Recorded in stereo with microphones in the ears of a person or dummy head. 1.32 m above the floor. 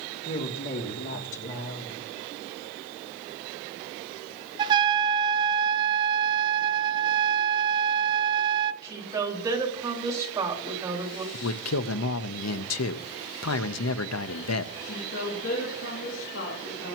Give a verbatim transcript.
Everybody laughed loud. She fell dead upon the spot without a blow. Would kill them all in the end, too. Pyrans never died in bed. She fell dead upon the spot without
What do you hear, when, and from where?
0.2 s a woman speaking: 70° left (ahead or behind), 3 m
4.6 s a trumpet: 30° right (ahead or behind), 0.8 m
8.8 s a woman speaking: 15° right (ahead or behind), 4.5 m
11.3 s a man speaking: 90° left, 0.8 m
14.8 s a woman speaking: 70° left (ahead or behind), 3.5 m